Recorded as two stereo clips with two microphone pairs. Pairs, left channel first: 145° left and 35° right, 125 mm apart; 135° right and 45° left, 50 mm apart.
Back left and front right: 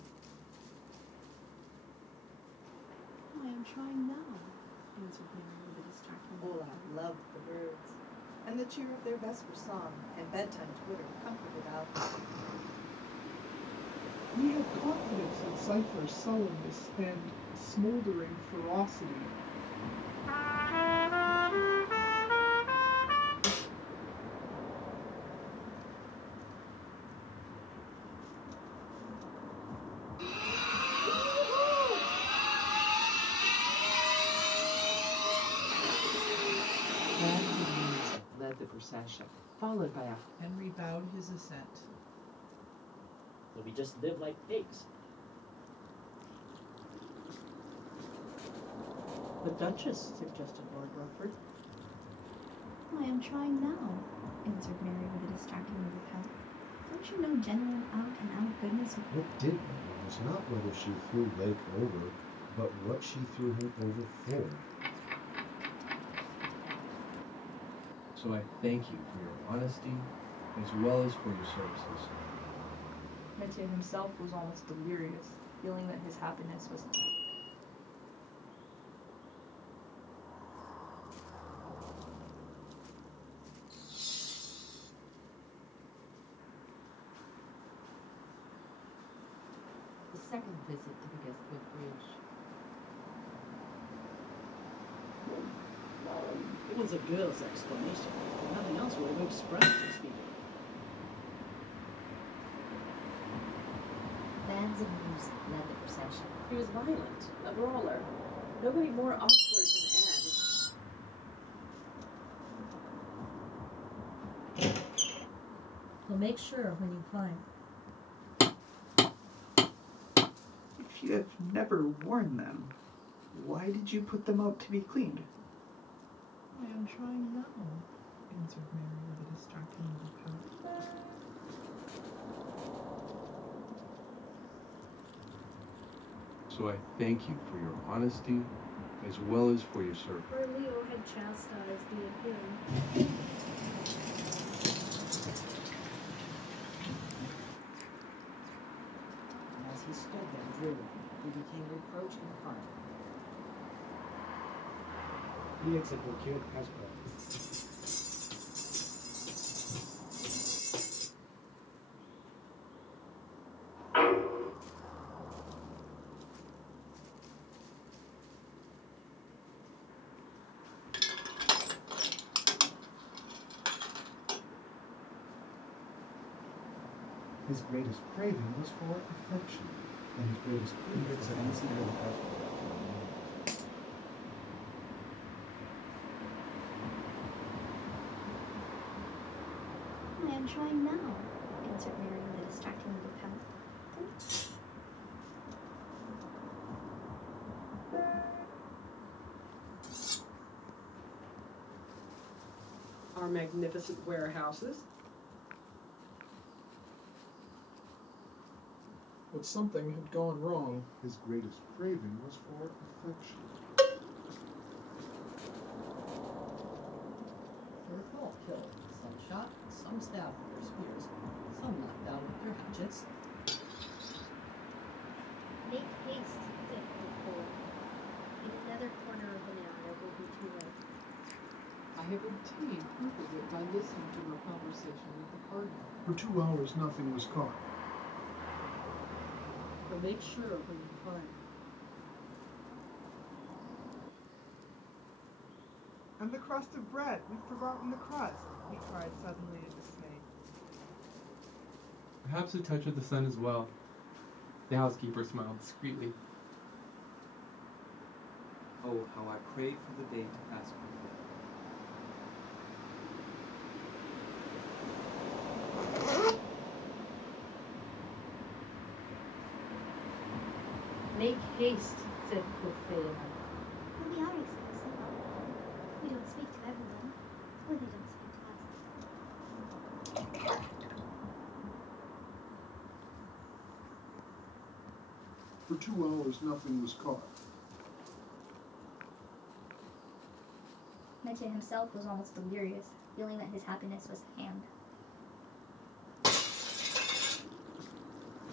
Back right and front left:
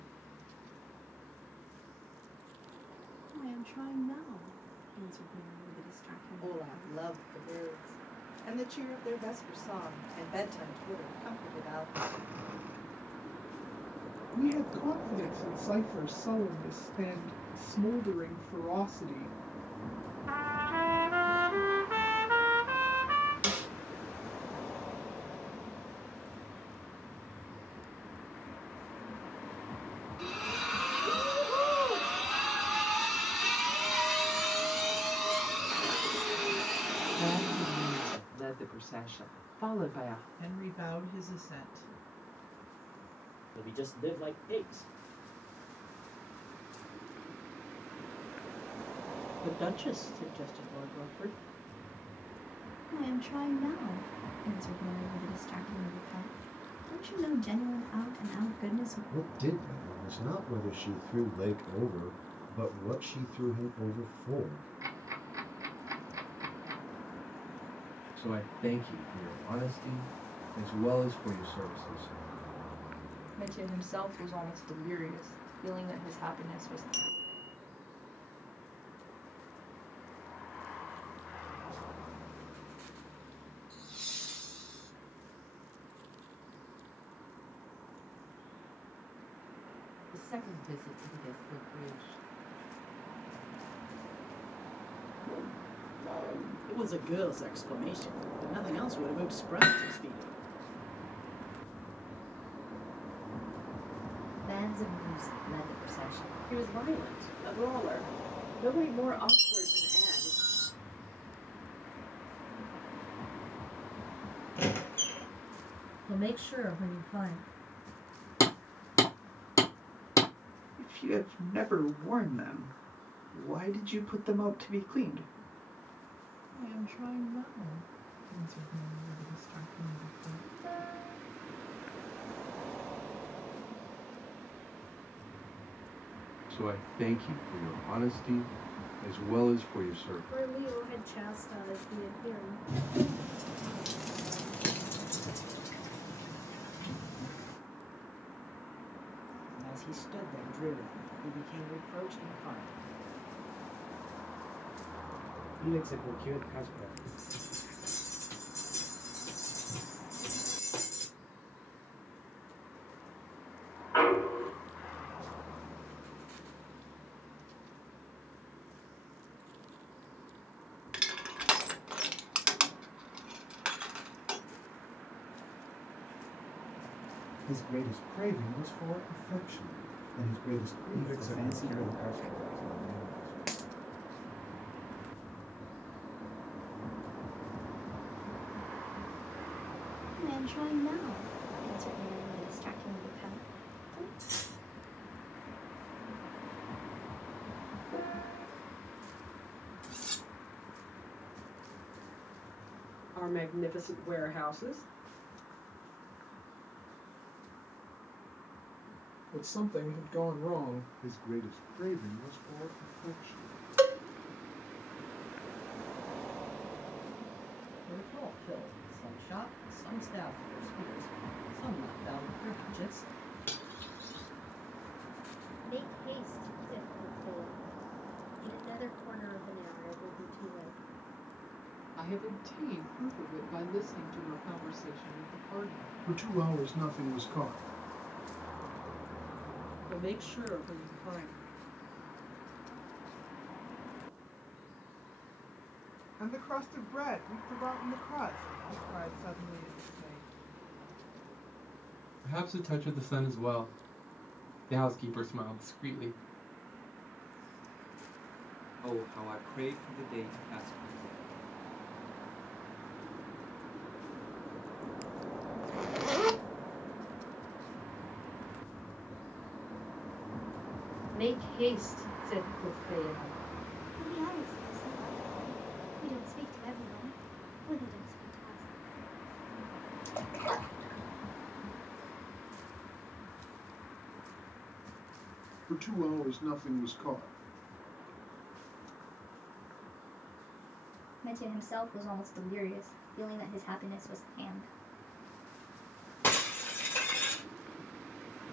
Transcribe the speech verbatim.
I am trying now, answered Mary with a distracting Olaf loved the birds, and the cheer of their vesper song and bedtime twitter comforted Alfred. We had confidence in Cypher's sullenness and smoldering ferocity. The procession, followed by a Henry bowed his assent. But we just live like pigs. The Duchess, suggested Lord Rochford. I am trying now, answered Mary with a distracting little pout. Don't you know genuine out-and-out goodness? What did matter was not whether she threw Lake over, but what she threw him over for. So I thank you for your honesty as well as for your services. Mitya himself was almost delirious, feeling that his happiness was... The second visit to the Guestwick Bridge. It was a girl's explanation, but nothing else would have expressed his feeling. Bands of music led the procession. He was violent, a brawler. Nobody more awkward than Anne. Well, make sure when you climb. If you have never worn them, why did you put them out to be cleaned? I am trying now, answered Mary with a distracting little pout. So I thank you for your honesty as well as for your service. For Leo had chastised the adherent. As he stood there drearily, he became reproached and fined. Felix had procured passport. His greatest craving was for affection, and his greatest grief the fancy for the passport to remain as I am trying now, answered Mary with a distracting little pout. Don't Our magnificent warehouses. But something had gone wrong. His greatest craving was for affection. There were twelve killed, some shot, some stabbed with their spears, some knocked down with their hatchets. Make haste, said Cole. In another corner of the narrative will be too late. I have obtained proof of it by listening to her conversation with the cardinal. For two hours nothing was caught. Well, make sure when you climb. And the crust of bread! We've forgotten the crust! He cried suddenly in dismay. Perhaps a touch of the sun as well. The housekeeper smiled discreetly. Oh, how I prayed for the day to pass quickly. Make haste, said Cothea. But we are exclusive, Mother Mine. We don't speak to everyone, or they don't speak to us. For two hours nothing was caught. Mitya himself was almost delirious, feeling that his happiness was hammed.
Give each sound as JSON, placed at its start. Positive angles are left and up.
{"t": 3.3, "sound": "a woman speaking", "azimuth_deg": -10, "distance_m": 1.8}
{"t": 6.4, "sound": "a woman speaking", "azimuth_deg": -70, "distance_m": 1.7}
{"t": 11.9, "sound": "a drawer", "azimuth_deg": 15, "distance_m": 0.5}
{"t": 14.3, "sound": "a woman speaking", "azimuth_deg": -125, "distance_m": 1.6}
{"t": 20.3, "sound": "a trumpet", "azimuth_deg": 80, "distance_m": 0.8}
{"t": 23.4, "sound": "a snare drum", "azimuth_deg": 85, "distance_m": 1.2}
{"t": 30.2, "sound": "a splash", "azimuth_deg": -45, "distance_m": 1.1}
{"t": 37.2, "sound": "a woman speaking", "azimuth_deg": -85, "distance_m": 1.9}
{"t": 40.4, "sound": "a woman speaking", "azimuth_deg": -145, "distance_m": 2.5}
{"t": 43.5, "sound": "a man speaking", "azimuth_deg": -140, "distance_m": 2.5}
{"t": 49.4, "sound": "a woman speaking", "azimuth_deg": -20, "distance_m": 1.2}
{"t": 52.9, "sound": "a woman speaking", "azimuth_deg": -90, "distance_m": 1.1}
{"t": 59.1, "sound": "a man speaking", "azimuth_deg": 10, "distance_m": 2.0}
{"t": 64.8, "sound": "ticking", "azimuth_deg": 45, "distance_m": 0.5}
{"t": 68.2, "sound": "a man speaking", "azimuth_deg": -85, "distance_m": 2.0}
{"t": 73.4, "sound": "a woman speaking", "azimuth_deg": 10, "distance_m": 1.1}
{"t": 76.9, "sound": "a clink", "azimuth_deg": -15, "distance_m": 1.0}
{"t": 83.7, "sound": "laughter", "azimuth_deg": 165, "distance_m": 1.4}
{"t": 90.1, "sound": "a woman speaking", "azimuth_deg": 75, "distance_m": 1.2}
{"t": 95.2, "sound": "a whoosh", "azimuth_deg": 120, "distance_m": 0.6}
{"t": 96.7, "sound": "a man speaking", "azimuth_deg": -45, "distance_m": 1.2}
{"t": 99.6, "sound": "hammering", "azimuth_deg": 170, "distance_m": 0.5}
{"t": 104.5, "sound": "a woman speaking", "azimuth_deg": -150, "distance_m": 2.0}
{"t": 106.5, "sound": "a woman speaking", "azimuth_deg": -90, "distance_m": 2.5}
{"t": 109.3, "sound": "a chime", "azimuth_deg": 20, "distance_m": 0.7}
{"t": 114.5, "sound": "a squeak", "azimuth_deg": 180, "distance_m": 0.8}
{"t": 116.1, "sound": "a woman speaking", "azimuth_deg": -90, "distance_m": 3.0}
{"t": 118.4, "sound": "hammering", "azimuth_deg": -145, "distance_m": 1.9}
{"t": 120.8, "sound": "a man speaking", "azimuth_deg": 15, "distance_m": 1.6}
{"t": 126.5, "sound": "a woman speaking", "azimuth_deg": 80, "distance_m": 1.3}
{"t": 130.6, "sound": "a piano", "azimuth_deg": 5, "distance_m": 0.7}
{"t": 136.5, "sound": "a man speaking", "azimuth_deg": 60, "distance_m": 1.2}
{"t": 140.3, "sound": "a woman speaking", "azimuth_deg": -145, "distance_m": 1.8}
{"t": 142.7, "sound": "running footsteps", "azimuth_deg": -5, "distance_m": 1.0}
{"t": 149.6, "sound": "a man speaking", "azimuth_deg": 125, "distance_m": 1.1}
{"t": 155.6, "sound": "a man speaking", "azimuth_deg": -85, "distance_m": 2.5}
{"t": 157.1, "sound": "a bell", "azimuth_deg": -155, "distance_m": 2.0}
{"t": 163.9, "sound": "a clunk", "azimuth_deg": -140, "distance_m": 1.7}
{"t": 170.9, "sound": "crushing", "azimuth_deg": -15, "distance_m": 0.7}
{"t": 177.5, "sound": "a man speaking", "azimuth_deg": -135, "distance_m": 2.5}
{"t": 180.9, "sound": "a man speaking", "azimuth_deg": -150, "distance_m": 2.5}
{"t": 183.5, "sound": "a dropped coin", "azimuth_deg": -50, "distance_m": 0.9}
{"t": 190.2, "sound": "a woman speaking", "azimuth_deg": 25, "distance_m": 1.4}
{"t": 194.2, "sound": "cutlery clinking", "azimuth_deg": -150, "distance_m": 2.5}
{"t": 197.9, "sound": "a piano", "azimuth_deg": -90, "distance_m": 1.9}
{"t": 199.8, "sound": "cutlery clinking", "azimuth_deg": 170, "distance_m": 0.9}
{"t": 203.2, "sound": "a woman speaking", "azimuth_deg": -130, "distance_m": 2.5}
{"t": 209.3, "sound": "a woman speaking", "azimuth_deg": -120, "distance_m": 2.0}
{"t": 211.0, "sound": "a man speaking", "azimuth_deg": -155, "distance_m": 2.5}
{"t": 213.8, "sound": "a cowbell", "azimuth_deg": 30, "distance_m": 0.7}
{"t": 217.9, "sound": "a man speaking", "azimuth_deg": -160, "distance_m": 2.0}
{"t": 223.5, "sound": "cutlery clinking", "azimuth_deg": -165, "distance_m": 1.2}
{"t": 225.7, "sound": "a woman speaking", "azimuth_deg": -105, "distance_m": 1.6}
{"t": 232.0, "sound": "a woman speaking", "azimuth_deg": 155, "distance_m": 1.6}
{"t": 236.1, "sound": "a man speaking", "azimuth_deg": 20, "distance_m": 1.6}
{"t": 239.9, "sound": "a woman speaking", "azimuth_deg": -35, "distance_m": 1.2}
{"t": 246.2, "sound": "a woman speaking", "azimuth_deg": -160, "distance_m": 1.1}
{"t": 252.2, "sound": "a man speaking", "azimuth_deg": -95, "distance_m": 1.5}
{"t": 258.8, "sound": "a man speaking", "azimuth_deg": 115, "distance_m": 1.2}
{"t": 265.6, "sound": "a zipper", "azimuth_deg": 120, "distance_m": 0.5}
{"t": 271.1, "sound": "a woman speaking", "azimuth_deg": 10, "distance_m": 1.5}
{"t": 274.0, "sound": "a woman speaking", "azimuth_deg": -25, "distance_m": 1.7}
{"t": 280.1, "sound": "a splash", "azimuth_deg": -175, "distance_m": 1.1}
{"t": 285.7, "sound": "a man speaking", "azimuth_deg": 165, "distance_m": 1.4}
{"t": 291.2, "sound": "a woman speaking", "azimuth_deg": -145, "distance_m": 2.5}
{"t": 296.2, "sound": "breaking glass", "azimuth_deg": -95, "distance_m": 2.0}